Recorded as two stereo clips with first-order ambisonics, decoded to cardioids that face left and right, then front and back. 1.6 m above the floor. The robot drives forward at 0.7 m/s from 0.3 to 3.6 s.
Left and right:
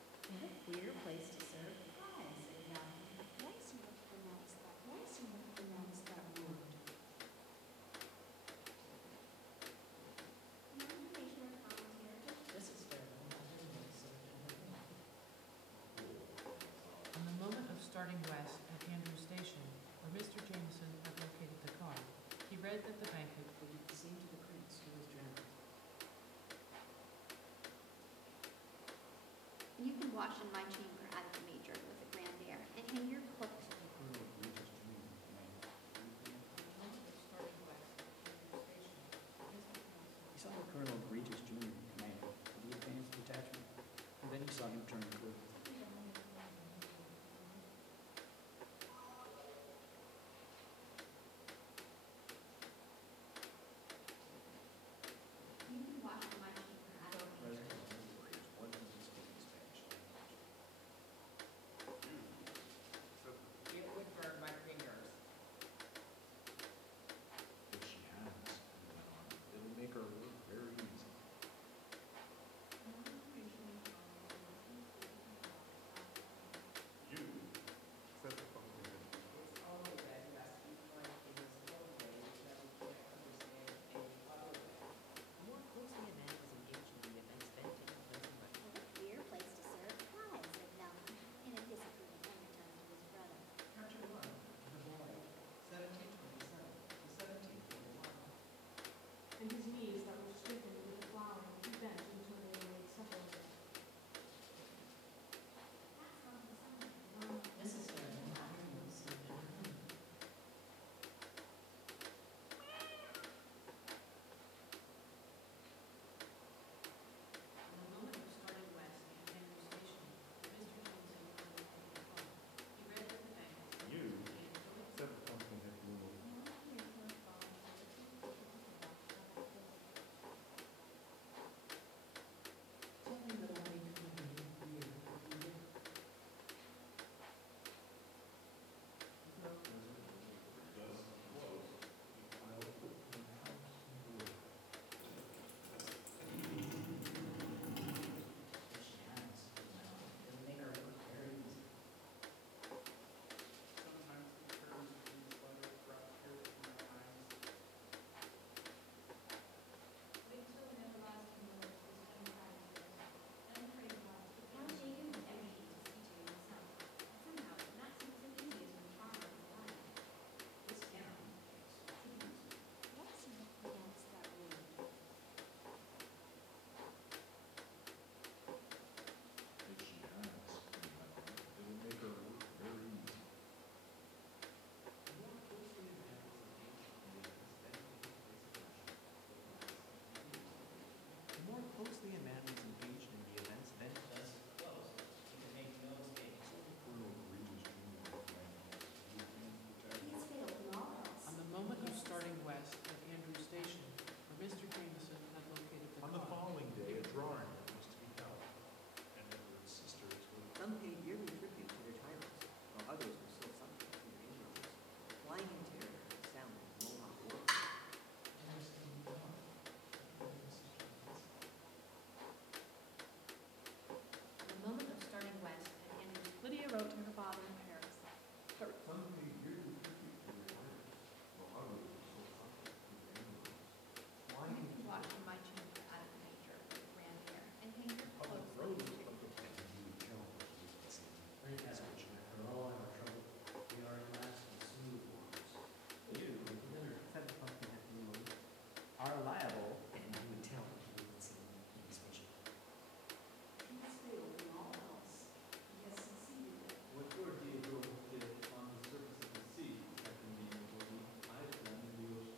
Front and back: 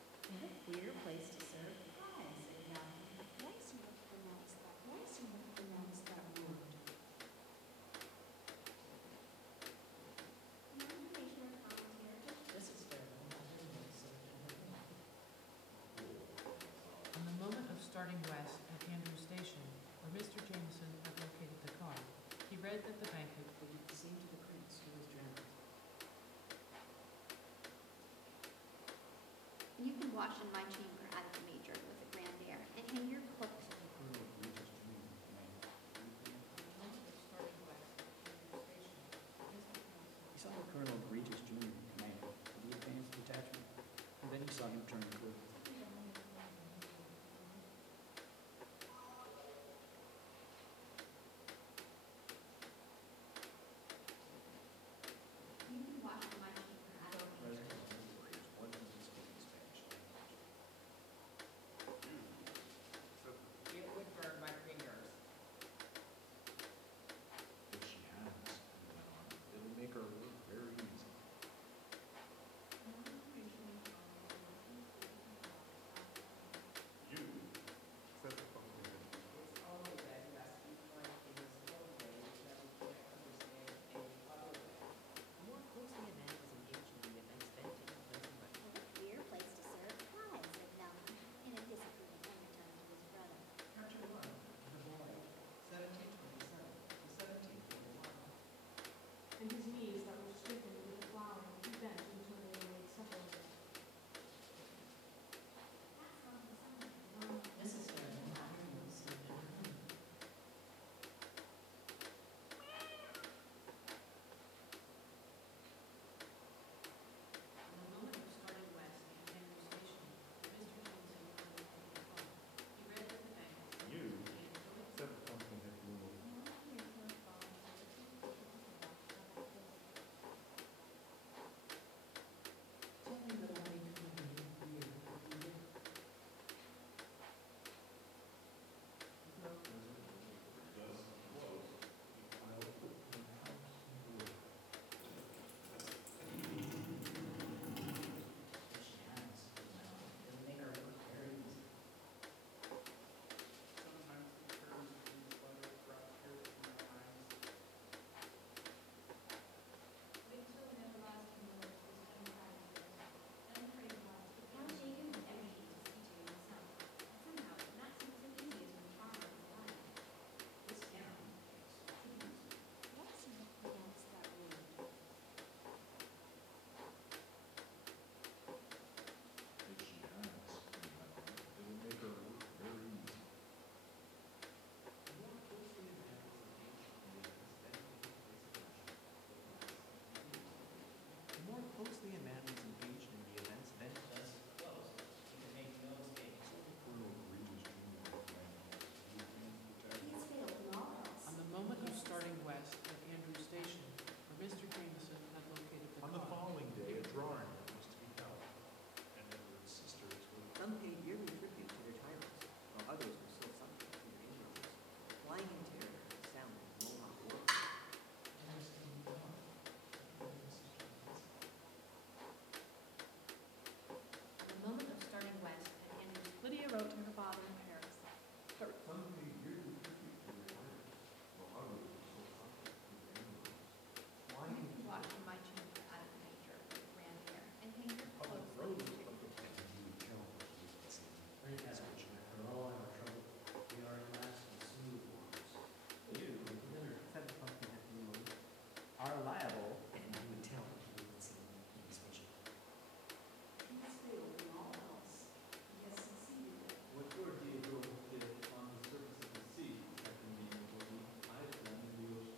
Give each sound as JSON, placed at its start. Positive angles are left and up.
{"t": 0.3, "sound": "a woman speaking", "azimuth_deg": 90, "distance_m": 0.6}
{"t": 3.4, "sound": "a woman speaking", "azimuth_deg": -165, "distance_m": 0.5}
{"t": 4.8, "sound": "a woman speaking", "azimuth_deg": 180, "distance_m": 1.5}
{"t": 10.7, "sound": "a woman speaking", "azimuth_deg": -155, "distance_m": 1.8}
{"t": 12.5, "sound": "a woman speaking", "azimuth_deg": 165, "distance_m": 1.4}
{"t": 15.7, "sound": "a man speaking", "azimuth_deg": 150, "distance_m": 2.5}
{"t": 17.1, "sound": "a woman speaking", "azimuth_deg": -85, "distance_m": 0.7}
{"t": 23.6, "sound": "a man speaking", "azimuth_deg": -150, "distance_m": 1.6}
{"t": 29.8, "sound": "a woman speaking", "azimuth_deg": -150, "distance_m": 0.7}
{"t": 33.6, "sound": "a man speaking", "azimuth_deg": -135, "distance_m": 1.0}
{"t": 36.5, "sound": "a woman speaking", "azimuth_deg": 115, "distance_m": 1.5}
{"t": 40.3, "sound": "a man speaking", "azimuth_deg": 155, "distance_m": 0.7}
{"t": 45.5, "sound": "a woman speaking", "azimuth_deg": 115, "distance_m": 1.4}
{"t": 48.9, "sound": "a ringtone", "azimuth_deg": -170, "distance_m": 3.5}
{"t": 55.6, "sound": "a woman speaking", "azimuth_deg": 170, "distance_m": 3.0}
{"t": 57.0, "sound": "a man speaking", "azimuth_deg": -155, "distance_m": 1.1}
{"t": 62.0, "sound": "a man speaking", "azimuth_deg": 155, "distance_m": 1.2}
{"t": 63.7, "sound": "a woman speaking", "azimuth_deg": 100, "distance_m": 1.9}
{"t": 67.7, "sound": "a man speaking", "azimuth_deg": 130, "distance_m": 0.7}
{"t": 72.8, "sound": "a woman speaking", "azimuth_deg": -175, "distance_m": 1.4}
{"t": 77.0, "sound": "a man speaking", "azimuth_deg": -145, "distance_m": 0.9}
{"t": 79.3, "sound": "a woman speaking", "azimuth_deg": 100, "distance_m": 3.0}
{"t": 85.4, "sound": "a man speaking", "azimuth_deg": 105, "distance_m": 0.7}
{"t": 88.6, "sound": "a woman speaking", "azimuth_deg": -160, "distance_m": 0.7}
{"t": 93.8, "sound": "a woman speaking", "azimuth_deg": -165, "distance_m": 2.5}
{"t": 99.4, "sound": "a woman speaking", "azimuth_deg": 90, "distance_m": 1.0}
{"t": 105.9, "sound": "a woman speaking", "azimuth_deg": 135, "distance_m": 2.0}
{"t": 107.6, "sound": "a woman speaking", "azimuth_deg": -175, "distance_m": 3.0}
{"t": 112.6, "sound": "a cat meowing", "azimuth_deg": 55, "distance_m": 0.8}
{"t": 117.6, "sound": "a woman speaking", "azimuth_deg": 150, "distance_m": 2.0}
{"t": 123.8, "sound": "a man speaking", "azimuth_deg": 90, "distance_m": 1.7}
{"t": 126.2, "sound": "a woman speaking", "azimuth_deg": 85, "distance_m": 0.7}
{"t": 133.0, "sound": "a woman speaking", "azimuth_deg": -165, "distance_m": 4.0}
{"t": 139.2, "sound": "a man speaking", "azimuth_deg": 90, "distance_m": 2.5}
{"t": 140.7, "sound": "a man speaking", "azimuth_deg": 145, "distance_m": 1.0}
{"t": 142.4, "sound": "a man speaking", "azimuth_deg": -175, "distance_m": 0.9}
{"t": 145.0, "sound": "dripping", "azimuth_deg": 110, "distance_m": 2.0}
{"t": 148.7, "sound": "a man speaking", "azimuth_deg": 145, "distance_m": 3.0}
{"t": 153.8, "sound": "a man speaking", "azimuth_deg": 135, "distance_m": 1.5}
{"t": 160.2, "sound": "a woman speaking", "azimuth_deg": 145, "distance_m": 4.0}
{"t": 164.5, "sound": "a woman speaking", "azimuth_deg": 160, "distance_m": 2.5}
{"t": 170.7, "sound": "a man speaking", "azimuth_deg": 145, "distance_m": 1.6}
{"t": 172.9, "sound": "a woman speaking", "azimuth_deg": 170, "distance_m": 0.8}
{"t": 179.7, "sound": "a man speaking", "azimuth_deg": 90, "distance_m": 1.7}
{"t": 185.1, "sound": "a man speaking", "azimuth_deg": 155, "distance_m": 3.5}
{"t": 191.4, "sound": "a man speaking", "azimuth_deg": 90, "distance_m": 0.8}
{"t": 194.1, "sound": "a man speaking", "azimuth_deg": 140, "distance_m": 3.5}
{"t": 196.4, "sound": "a man speaking", "azimuth_deg": 165, "distance_m": 1.2}
{"t": 199.9, "sound": "a woman speaking", "azimuth_deg": 165, "distance_m": 2.5}
{"t": 201.2, "sound": "a woman speaking", "azimuth_deg": 145, "distance_m": 0.9}
{"t": 206.0, "sound": "a man speaking", "azimuth_deg": 130, "distance_m": 1.1}
{"t": 210.6, "sound": "a man speaking", "azimuth_deg": -170, "distance_m": 0.8}
{"t": 216.8, "sound": "a pop", "azimuth_deg": 165, "distance_m": 1.5}
{"t": 218.3, "sound": "a woman speaking", "azimuth_deg": 180, "distance_m": 3.5}
{"t": 224.4, "sound": "a woman speaking", "azimuth_deg": -160, "distance_m": 1.1}
{"t": 226.4, "sound": "a woman speaking", "azimuth_deg": -150, "distance_m": 0.6}
{"t": 228.8, "sound": "a man speaking", "azimuth_deg": 100, "distance_m": 1.6}
{"t": 234.5, "sound": "a woman speaking", "azimuth_deg": 100, "distance_m": 1.0}
{"t": 238.0, "sound": "a man speaking", "azimuth_deg": 105, "distance_m": 1.0}
{"t": 239.4, "sound": "a man speaking", "azimuth_deg": -175, "distance_m": 1.1}
{"t": 241.4, "sound": "a man speaking", "azimuth_deg": 140, "distance_m": 1.7}
{"t": 246.1, "sound": "a man speaking", "azimuth_deg": 75, "distance_m": 0.7}
{"t": 249.9, "sound": "a man speaking", "azimuth_deg": 135, "distance_m": 1.4}
{"t": 253.5, "sound": "a woman speaking", "azimuth_deg": -170, "distance_m": 3.5}
{"t": 256.9, "sound": "a man speaking", "azimuth_deg": 170, "distance_m": 1.3}